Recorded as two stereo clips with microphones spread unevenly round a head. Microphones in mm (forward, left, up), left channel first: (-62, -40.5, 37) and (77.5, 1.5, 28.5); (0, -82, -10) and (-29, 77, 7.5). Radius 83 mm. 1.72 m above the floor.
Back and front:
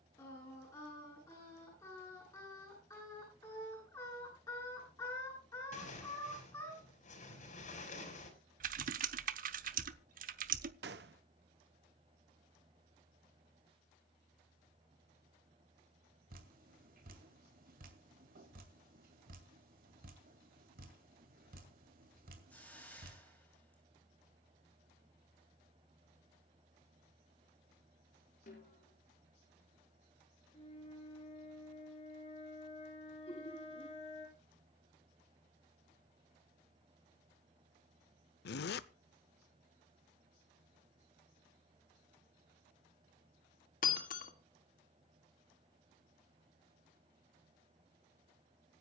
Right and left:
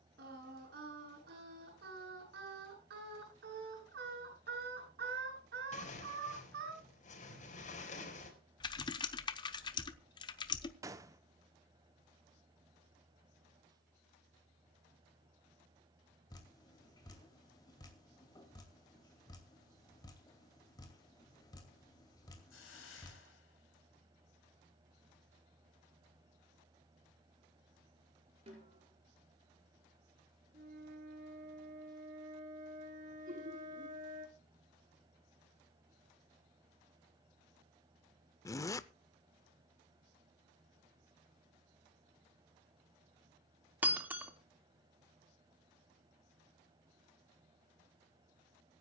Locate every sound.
0.2 s singing: 125° left, 9 m
5.7 s tearing paper: 125° right, 4.5 m
8.6 s typing on a keyboard: 15° right, 0.9 m
10.8 s a gunshot: 35° left, 0.8 m
16.3 s dripping: 10° right, 2.5 m
22.5 s a hiss: 80° right, 6 m
28.5 s a snare drum: 155° left, 5.5 m
30.5 s a flute: 140° left, 4 m
33.3 s laughter: 140° left, 3.5 m
38.5 s a zipper: 150° right, 0.6 m
43.8 s breaking glass: 175° left, 1.6 m